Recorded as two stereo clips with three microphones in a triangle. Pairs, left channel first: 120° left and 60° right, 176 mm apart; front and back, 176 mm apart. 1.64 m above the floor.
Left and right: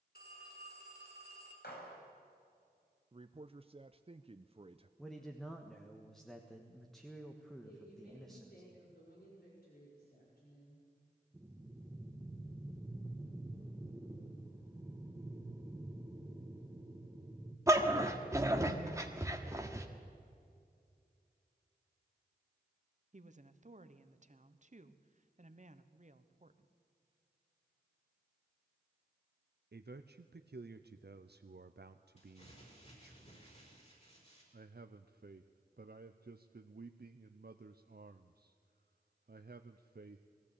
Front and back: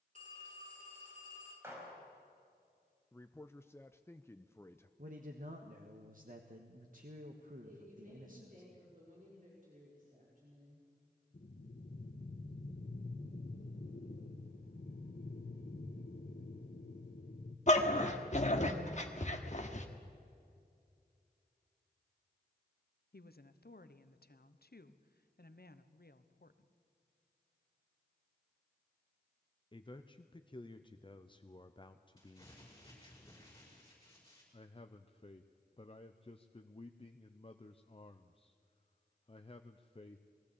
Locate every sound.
0.1 s a phone ringing: 140° left, 4.5 m
1.6 s a gunshot: 105° left, 5 m
3.1 s a man speaking: 65° right, 0.5 m
5.0 s a man speaking: 150° right, 1.3 m
7.6 s a woman speaking: 140° left, 5 m
11.3 s breathing: 10° left, 1.2 m
17.7 s a dog barking: straight ahead, 1.4 m
23.1 s a woman speaking: 20° right, 0.9 m
29.7 s a man speaking: 60° right, 0.6 m
32.2 s crumpling: 70° left, 5 m
34.5 s a man speaking: 50° right, 0.6 m